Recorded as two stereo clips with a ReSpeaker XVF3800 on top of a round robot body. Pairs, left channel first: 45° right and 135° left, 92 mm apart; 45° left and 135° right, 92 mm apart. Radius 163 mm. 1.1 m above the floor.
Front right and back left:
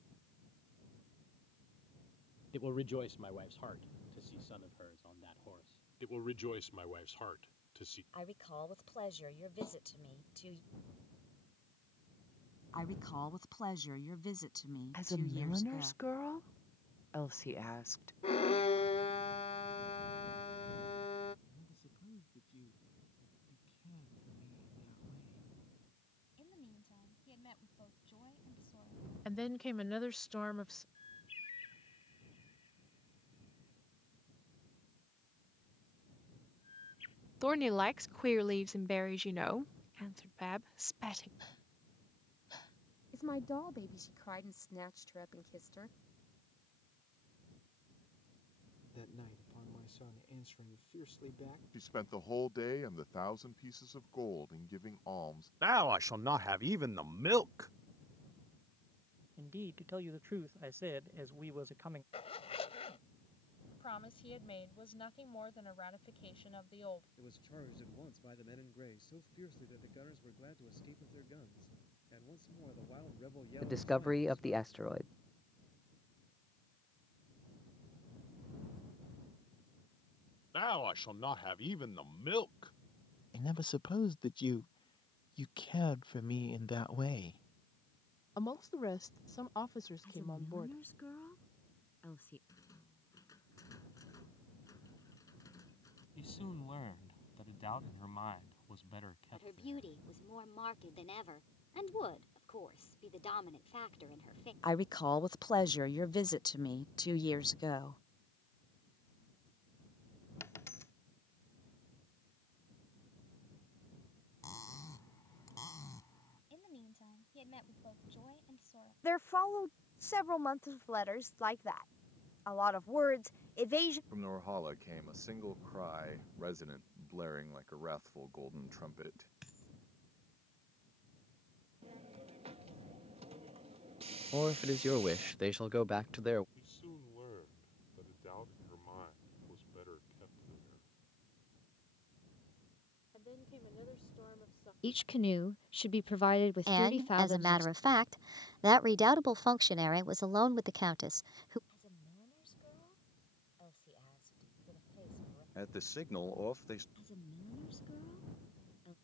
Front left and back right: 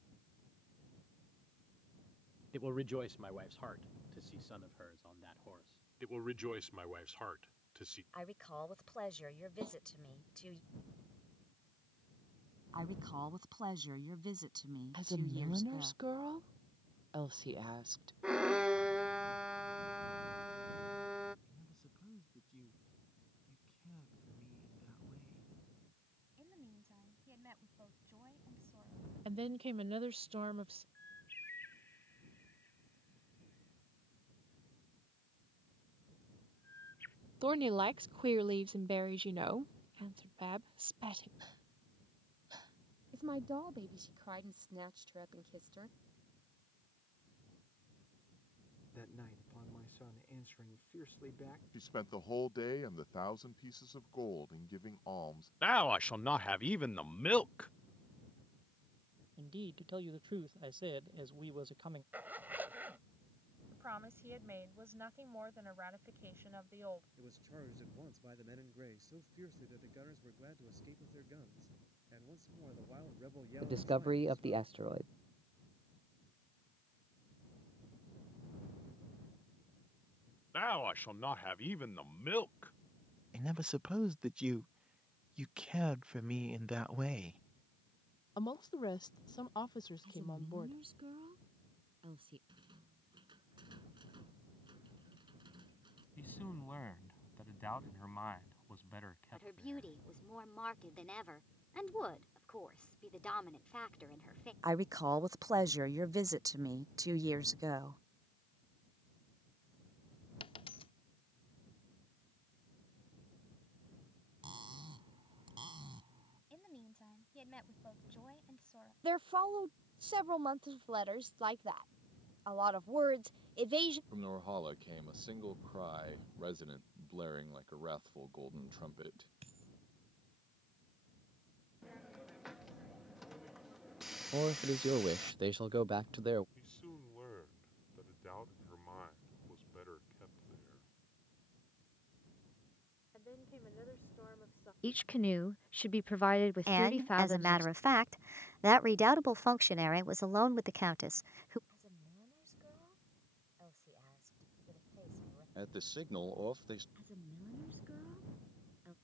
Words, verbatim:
It will rejoice my wife's heart to see son of hers on that horse. It will rejoice my wife's heart to see. I recall with pleasure your visit to me. To I recall with pleasure your visit to me As two a years ago. Milliner's girl? Elsie asked. I never supposed that you, you cared for me in that way. In the meantime, he had met with both joy and sorrow. And then came another storm of... Thorny likes queer leaves and berries, you know, answered Bab, spatting. It's my doll baby, she cried and snatched her up and kissed her. That night, upon my son answering fiercely back, she spent the whole day and the thousand pieces of gold in giving alms. Now I shall not have even the milk. Indeed, to tell you the truth, I said, as we was a-coming. The promise he had made was nothing more than a ratification of the old. It was charged at once by the men in gray so fiercely that the gunners were glad to escape with their guns. And once more the wild rebel yelled. The discovery of the asteroid. Now I shall not have even the milk. I never supposed that you, you cared for me in that way. Amongst the rest, some officers As came on board. Girl? Elsie. He soon learned that a doubt in her mind was better kept. But her beauty was more marked than ever, and would, of course, be the dominant factor in her fate. I recall with pleasure your visit to me two years ago. In the meantime, he had met with both joy and sorrow. There followed several months of letters like that. A lot of words, evasion. From Norhala came a single cry, resonant, blaring like a wrathful golden trumpet. Or if it is your wish, they shall go back to their... He soon learned that a doubt in her mind was better kept there. And then came another storm of suffering. Each canoe should be provided with thirty thousand... And, as a matter of fact, that redoubtable functionary was alone with the Countess, who... As a milliner's girl? Elsie asked, with a face of... At the signal off, they... As a milliner's girl?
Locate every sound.
2.5 s a man speaking: 55° right; by 5.8 s 45° right
6.0 s a man speaking: 55° right
8.1 s a woman speaking: 35° right
9.6 s a snare drum: 95° right
12.7 s a woman speaking: 95° right
14.9 s a woman speaking: 105° right
18.2 s a violin: 55° right
21.4 s a man speaking: 40° right
26.4 s a woman speaking: 70° right
29.2 s a woman speaking: 130° right
30.9 s a bird: 25° right
37.4 s a woman speaking: 135° right
41.4 s a whoosh: 90° right
43.1 s a woman speaking: 95° right
48.9 s a man speaking: 25° right
51.7 s a man speaking: straight ahead
55.6 s a man speaking: 115° left
59.4 s a man speaking: 160° right
62.1 s a zipper: 65° right
63.7 s a woman speaking: 70° right
67.2 s a man speaking: 85° right
73.6 s a man speaking: 135° right
80.5 s a man speaking: 25° right
83.3 s a man speaking: 55° right
88.4 s a woman speaking: 5° left
90.0 s a woman speaking: 115° right
92.5 s a rattle: 100° right
96.2 s a man speaking: 25° right
99.3 s a woman speaking: 35° right
104.6 s a woman speaking: 85° right
110.4 s a dropped coin: 20° left
114.4 s cutlery clinking: 100° right
116.5 s a woman speaking: 35° right
119.0 s a woman speaking: 110° right
124.1 s a man speaking: 165° right
129.4 s a dropped coin: 140° right
131.8 s a hiss: 140° left
134.3 s a man speaking: 145° right
136.6 s a man speaking: 35° right
143.1 s a woman speaking: 25° right
144.8 s a woman speaking: 30° right
146.7 s a woman speaking: 170° left
151.7 s a woman speaking: 75° right
155.6 s a man speaking: 100° right
156.9 s a woman speaking: 65° right